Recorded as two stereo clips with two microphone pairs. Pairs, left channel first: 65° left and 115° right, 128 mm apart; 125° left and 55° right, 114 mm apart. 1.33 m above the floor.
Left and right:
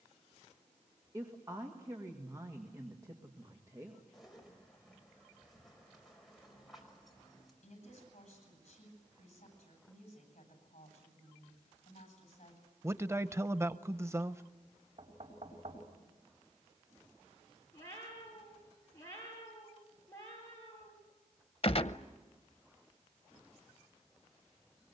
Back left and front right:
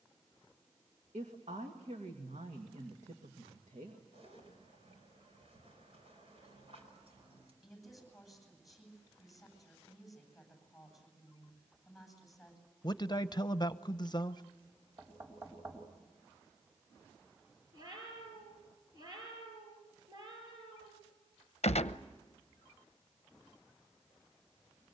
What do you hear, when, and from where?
1.1 s a woman speaking: 50° right, 2 m
4.1 s a zipper: 25° right, 5 m
7.6 s a woman speaking: 35° left, 9.5 m
12.8 s a man speaking: 175° left, 0.7 m
15.0 s knocking: 105° right, 6 m
17.7 s a cat meowing: 5° right, 6 m
21.6 s a gunshot: 105° left, 0.7 m